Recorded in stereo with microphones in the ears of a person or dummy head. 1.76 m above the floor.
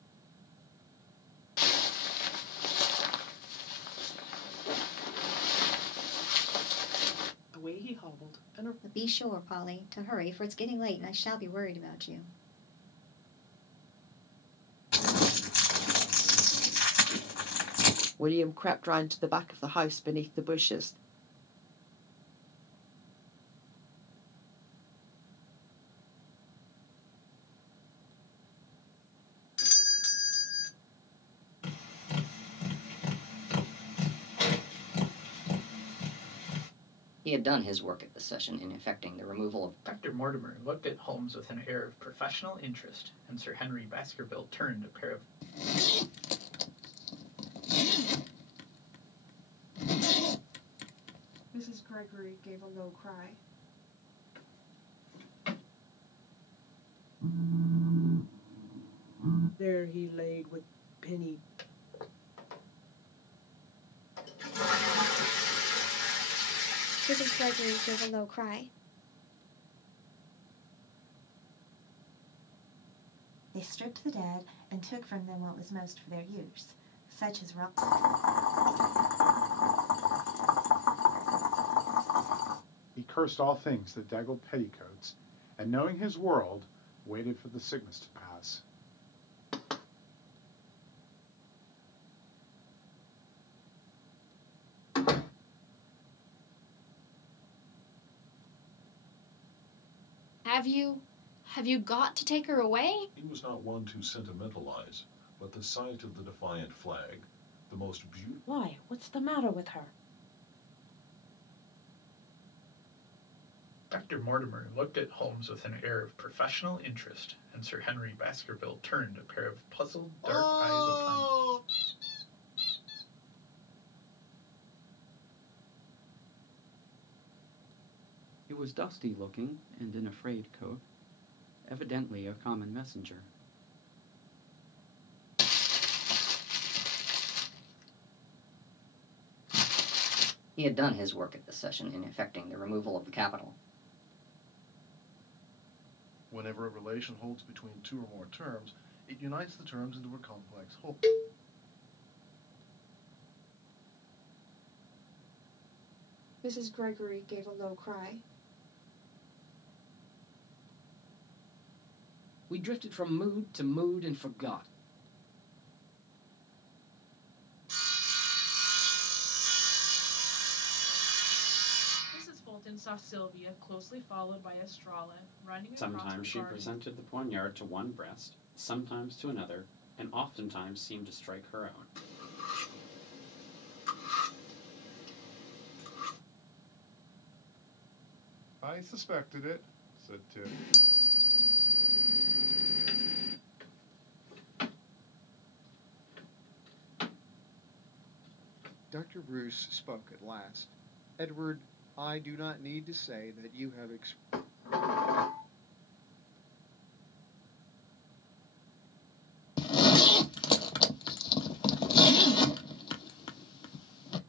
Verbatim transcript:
Away he hobbled, and a But be sure, Polly, to hurry, for it's getting late and I shall be worried about you. William crept round to the back of the house beneath the bushes. He had done his work at the session in effecting the removal of... Doctor Mortimer looked at Holmes with an air of professional interest, and Sir Henry Baskerville turned a pair of... Missus Gregory gave a low cry. There he laid with Penny. Missus Gregory gave a low cry. They stripped the dead and took from them what was most for their use, such as rock. He cursed all things that daggled petticoats, and knowing his world, waited for the sickness to pass. Have you, have you got to take her away? He was not one to sentimentalize, but the sight of the defiant flag, the most beautiful... Why? What's the matter with her? Doctor Mortimer looked at Holmes with an air of professional interest, and Sir Henry Baskerville turned a pair of puzzled, dark oh! eyes upon him. He was dusty looking and in a frayed coat, evidently a common messenger. He had done his work at the session in effecting the removal of the capital. Whenever a relation holds between two or more terms, it unites the terms into a complex whole. Missus Gregory gave a low cry. We drifted from mood to mood and forgot. Missus Fulton saw Sylvia, closely followed by Estralla, running across the garden. Sometimes she presented the poignard to one breast, sometimes to another, and oftentimes seemed to strike her own. I suspected it, said Tip. Doctor Bruce spoke at last. Edward, I do not need to say that you have exp-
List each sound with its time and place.
1.6 s a zipper: 50° left (ahead or behind), 0.6 m
7.5 s a woman speaking: 20° left (ahead or behind), 1.2 m
8.8 s a woman speaking: 45° left (ahead or behind), 1.1 m
14.9 s crumpling: 50° left (ahead or behind), 2 m
18.2 s a woman speaking: 10° right (ahead or behind), 0.6 m
29.6 s a doorbell: 60° left (ahead or behind), 0.9 m
31.6 s tapping: 30° left (ahead or behind), 1.9 m
37.2 s a man speaking: 30° right (ahead or behind), 0.9 m
39.9 s a man speaking: 10° left (ahead or behind), 1.6 m
45.4 s a zipper: 45° left (ahead or behind), 0.5 m
51.5 s a woman speaking: 5° left (ahead or behind), 2.0 m
54.4 s a drawer: 25° left (ahead or behind), 2.0 m
57.2 s a phone buzzing: 60° right (ahead or behind), 0.8 m
59.6 s a woman speaking: 65° left (ahead or behind), 0.8 m
61.6 s a toilet flushing: 70° left (ahead or behind), 1.3 m
67.1 s a woman speaking: 50° left (ahead or behind), 0.5 m
73.5 s a woman speaking: 60° right (ahead or behind), 0.8 m
77.8 s boiling: 65° left (ahead or behind), 1.0 m
83.0 s a man speaking: 10° left (ahead or behind), 0.7 m
89.5 s knocking: 5° left (ahead or behind), 0.8 m
95.0 s a door slam: 25° left (ahead or behind), 1.0 m
100.5 s a woman speaking: 50° left (ahead or behind), 0.7 m
103.2 s a man speaking: 55° left (ahead or behind), 1.9 m
108.5 s a woman speaking: 25° left (ahead or behind), 0.8 m
113.9 s a man speaking: 50° left (ahead or behind), 2 m
120.2 s a shout: 50° left (ahead or behind), 1.0 m
121.7 s a squeak: 65° left (ahead or behind), 1.3 m
128.5 s a man speaking: 40° right (ahead or behind), 0.5 m
135.4 s crumpling: 50° left (ahead or behind), 0.9 m
140.6 s a man speaking: 5° right (ahead or behind), 1.0 m
146.3 s a man speaking: 15° right (ahead or behind), 0.9 m
151.0 s a cowbell: centre (ahead or behind), 0.8 m
156.4 s a woman speaking: 20° right (ahead or behind), 1.1 m
162.5 s a man speaking: 5° right (ahead or behind), 0.9 m
167.7 s sawing: 60° right (ahead or behind), 0.8 m
172.1 s a woman speaking: 60° left (ahead or behind), 1.6 m
175.8 s a man speaking: 25° left (ahead or behind), 1.0 m
181.9 s cutlery clinking: 35° left (ahead or behind), 1.6 m
188.6 s a man speaking: 40° right (ahead or behind), 0.7 m
190.4 s a chime: 45° left (ahead or behind), 0.9 m
193.6 s a drawer: 25° left (ahead or behind), 1.9 m
198.9 s a man speaking: 5° right (ahead or behind), 0.6 m
204.3 s dishes clattering: 45° left (ahead or behind), 2 m
209.6 s a zipper: 30° left (ahead or behind), 0.5 m